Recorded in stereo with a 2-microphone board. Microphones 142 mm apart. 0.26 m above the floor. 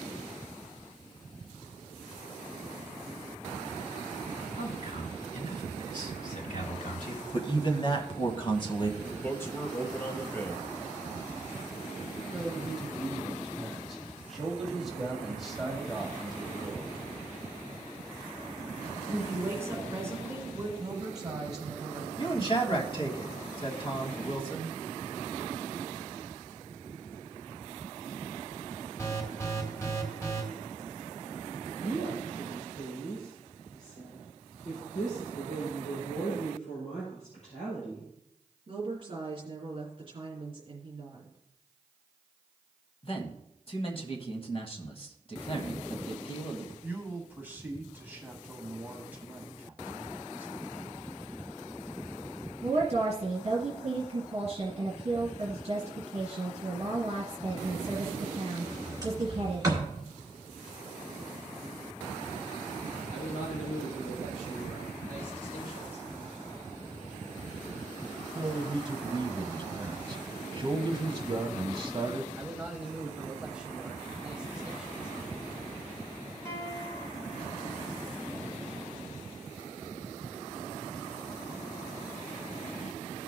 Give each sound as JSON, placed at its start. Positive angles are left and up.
{"t": 4.5, "sound": "a man speaking", "side_deg": 70, "distance_m": 3.0}
{"t": 7.3, "sound": "a man speaking", "side_deg": 35, "distance_m": 1.4}
{"t": 9.0, "sound": "a man speaking", "side_deg": 15, "distance_m": 1.0}
{"t": 12.3, "sound": "a man speaking", "side_deg": 0, "distance_m": 1.6}
{"t": 19.1, "sound": "a woman speaking", "side_deg": -20, "distance_m": 3.5}
{"t": 20.8, "sound": "a woman speaking", "side_deg": -30, "distance_m": 4.0}
{"t": 22.2, "sound": "a man speaking", "side_deg": 40, "distance_m": 1.9}
{"t": 29.0, "sound": "an alarm", "side_deg": 20, "distance_m": 2.0}
{"t": 31.7, "sound": "a woman speaking", "side_deg": 50, "distance_m": 5.5}
{"t": 38.7, "sound": "a woman speaking", "side_deg": -40, "distance_m": 3.0}
{"t": 43.0, "sound": "a man speaking", "side_deg": 40, "distance_m": 1.4}
{"t": 46.8, "sound": "a man speaking", "side_deg": -15, "distance_m": 1.5}
{"t": 52.6, "sound": "a woman speaking", "side_deg": -50, "distance_m": 1.8}
{"t": 58.6, "sound": "a sliding door", "side_deg": -25, "distance_m": 2.5}
{"t": 63.1, "sound": "a man speaking", "side_deg": 45, "distance_m": 4.5}
{"t": 68.3, "sound": "a man speaking", "side_deg": -30, "distance_m": 1.1}
{"t": 72.3, "sound": "a man speaking", "side_deg": -10, "distance_m": 1.0}
{"t": 76.5, "sound": "a guitar", "side_deg": 20, "distance_m": 2.0}